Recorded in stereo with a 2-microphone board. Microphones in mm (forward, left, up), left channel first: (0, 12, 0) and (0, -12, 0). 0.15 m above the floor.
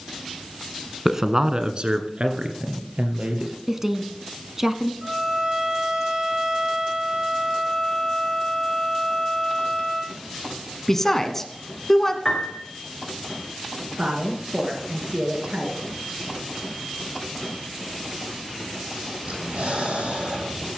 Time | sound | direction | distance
1.1 | a man speaking | 15° right (ahead or behind) | 1.3 m
3.7 | a woman speaking | 15° right (ahead or behind) | 1.2 m
5.0 | a violin | 45° right (ahead or behind) | 2.5 m
10.9 | a woman speaking | 20° left (ahead or behind) | 1.4 m
12.2 | a piano | 25° left (ahead or behind) | 5.5 m
14.0 | a woman speaking | 50° right (ahead or behind) | 2.5 m
19.2 | breathing | 75° right (ahead or behind) | 7.5 m